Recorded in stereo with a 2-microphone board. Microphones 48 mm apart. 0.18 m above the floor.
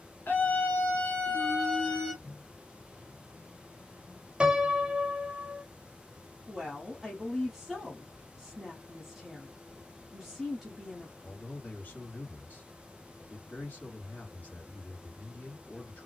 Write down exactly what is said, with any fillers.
Well, I believe so, snapped Miss Terry, who seemed to be in a... Although they are so numerous, it very seldom happens that either the median or the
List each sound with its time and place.
0.3 s a scream: 45° left (ahead or behind), 1.5 m; by 2.1 s 15° left (ahead or behind), 1.8 m
2.2 s a microwave: centre (ahead or behind), 0.8 m
4.4 s a piano: 15° right (ahead or behind), 0.7 m
6.5 s a woman speaking: 5° right (ahead or behind), 1.1 m
11.2 s a man speaking: 40° left (ahead or behind), 2.5 m